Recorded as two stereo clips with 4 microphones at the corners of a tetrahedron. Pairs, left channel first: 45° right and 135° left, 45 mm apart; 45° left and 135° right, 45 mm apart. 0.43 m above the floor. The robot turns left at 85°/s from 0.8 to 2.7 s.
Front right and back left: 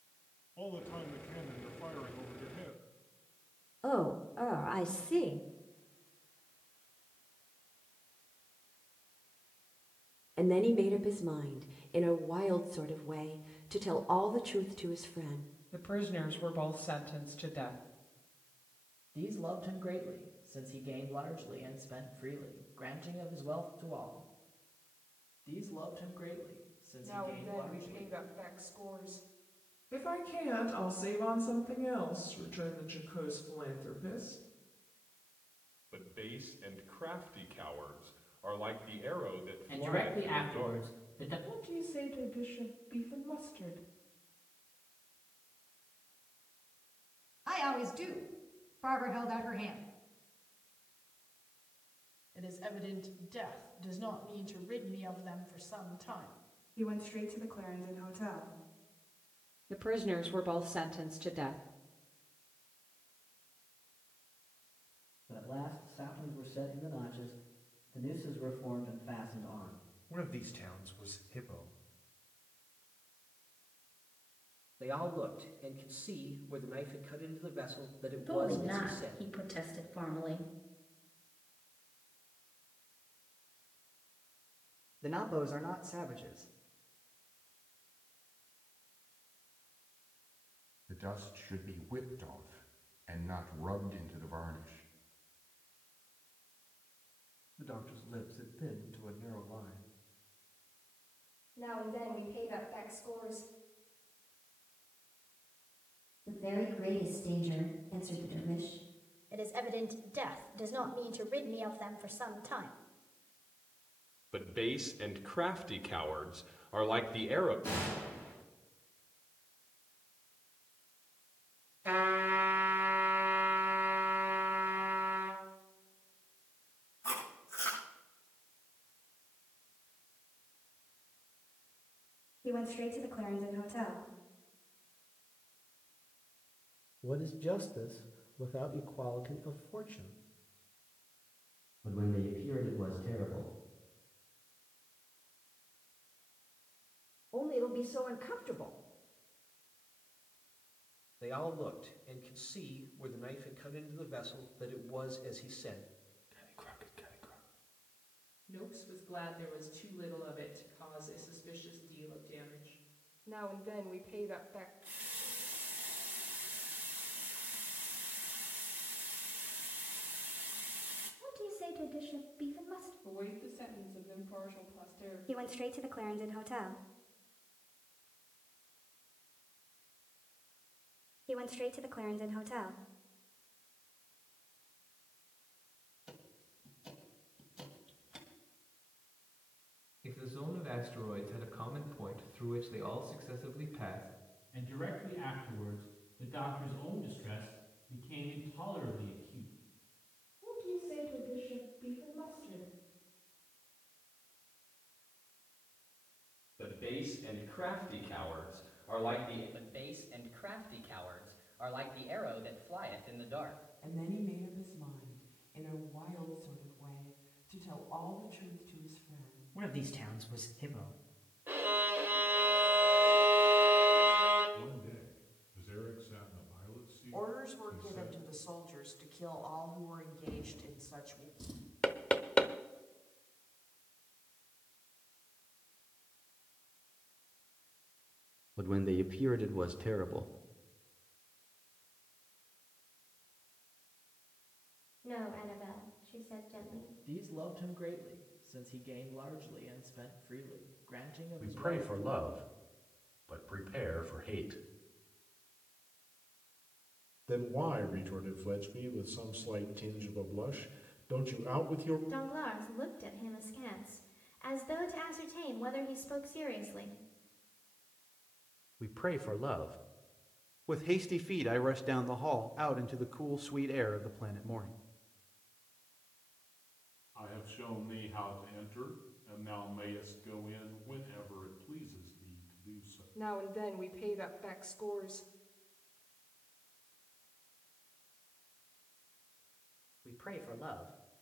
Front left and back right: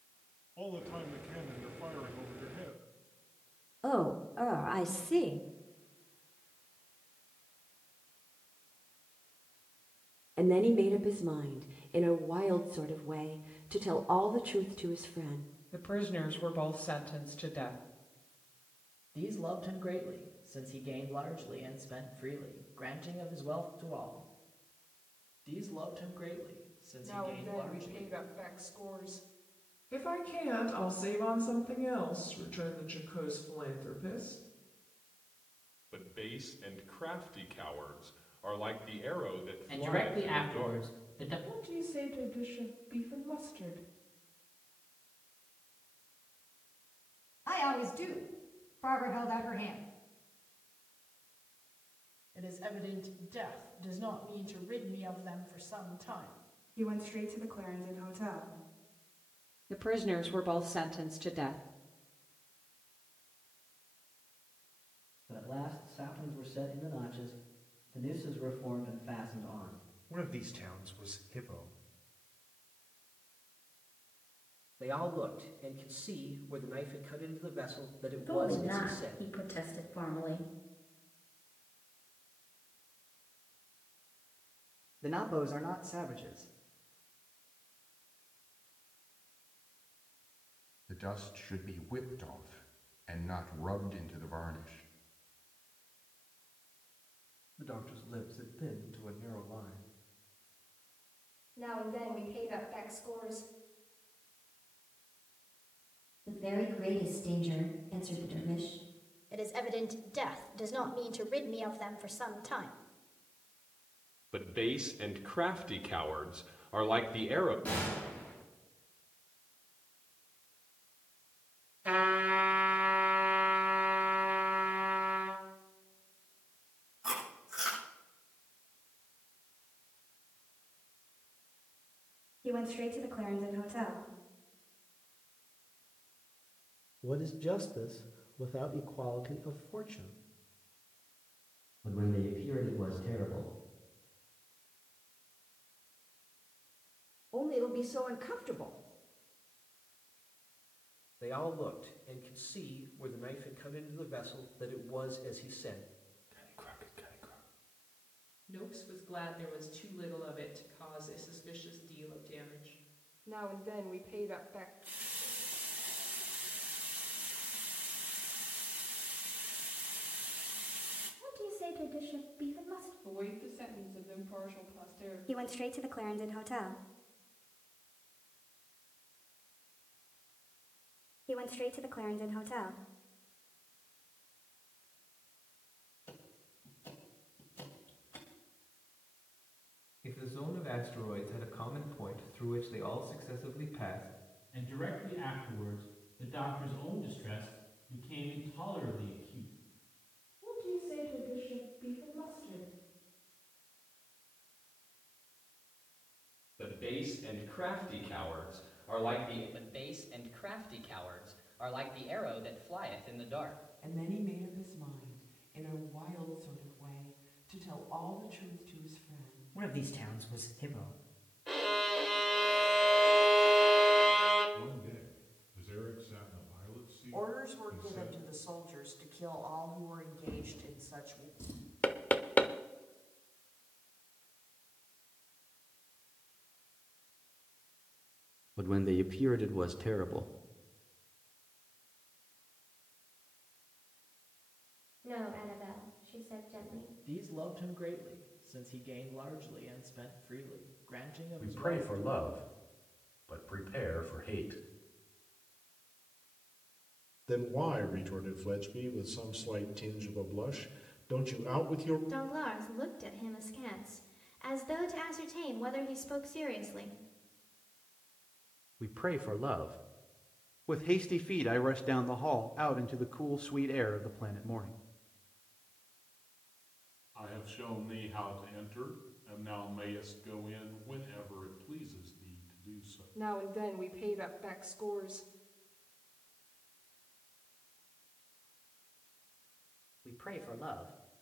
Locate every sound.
0.6 s a man speaking: 5° right, 3 m; by 2.8 s 165° right, 3 m
3.8 s a woman speaking: 30° right, 1.2 m
10.4 s a woman speaking: 140° right, 0.9 m
15.7 s a woman speaking: 5° right, 1.8 m
19.1 s a man speaking: 175° left, 2 m
25.5 s a man speaking: 55° right, 3.5 m
27.0 s a woman speaking: 175° left, 2.5 m
29.9 s a woman speaking: 10° right, 4.5 m
35.9 s a man speaking: 135° left, 2 m
39.7 s a man speaking: 25° right, 4 m
41.5 s a woman speaking: 90° right, 7 m
47.5 s a woman speaking: 55° left, 3.5 m
52.4 s a woman speaking: 130° right, 4 m
56.8 s a woman speaking: 95° right, 5.5 m
59.7 s a woman speaking: 160° left, 0.9 m
65.3 s a man speaking: 55° right, 8 m
70.1 s a man speaking: 80° right, 1.7 m
74.8 s a man speaking: 170° right, 3.5 m
78.3 s a woman speaking: 30° left, 5 m
85.0 s a man speaking: 175° right, 1.1 m
90.9 s a man speaking: 115° left, 2.5 m
97.6 s a man speaking: 10° right, 2 m
101.6 s a woman speaking: 50° right, 7.5 m
106.3 s a woman speaking: 30° right, 8.5 m
109.3 s a woman speaking: 140° left, 1.6 m
114.3 s a man speaking: 160° right, 1.2 m
117.7 s a gunshot: 10° right, 9 m
121.8 s a trumpet: straight behind, 5 m
127.0 s chewing: 55° right, 7.5 m
132.4 s a woman speaking: 70° right, 7 m
137.0 s a man speaking: 15° right, 1.1 m
141.8 s a man speaking: 10° right, 4 m
147.3 s a woman speaking: 45° right, 1.3 m
151.2 s a man speaking: 15° left, 1.6 m
156.3 s whispering: 150° right, 2.5 m
158.5 s a woman speaking: 25° right, 5 m
163.3 s a woman speaking: 175° right, 1.2 m
164.8 s a running tap: 170° right, 4 m
171.2 s a woman speaking: 150° right, 4.5 m
173.0 s a woman speaking: 65° right, 8.5 m
175.3 s a woman speaking: 120° left, 1.0 m
181.3 s a woman speaking: 65° left, 1.1 m
186.1 s ticking: 50° left, 2.5 m
190.0 s a man speaking: 75° left, 2.5 m
194.5 s a man speaking: 10° right, 4.5 m
200.4 s a woman speaking: 5° right, 7.5 m
206.6 s a man speaking: 20° right, 7 m
209.5 s a man speaking: 155° left, 2.5 m
213.8 s a woman speaking: 60° right, 9 m
219.6 s a man speaking: 20° left, 2.5 m
221.5 s a violin: 130° left, 1.4 m
224.5 s a man speaking: 95° right, 4.5 m
227.1 s a woman speaking: 120° right, 4 m
230.3 s a drawer: 40° left, 4 m
231.8 s knocking: 10° left, 0.7 m
238.6 s a man speaking: 155° left, 1.0 m
245.0 s a woman speaking: 100° right, 3.5 m
247.1 s a man speaking: 165° right, 2.5 m
251.4 s a man speaking: 70° left, 2.5 m
257.3 s a man speaking: 155° left, 2.0 m
262.1 s a woman speaking: 30° right, 1.6 m
268.8 s a man speaking: 110° right, 0.9 m
270.7 s a man speaking: 50° left, 0.8 m
277.1 s a man speaking: 50° right, 3 m
283.1 s a woman speaking: 95° right, 1.6 m
290.1 s a man speaking: 10° right, 1.7 m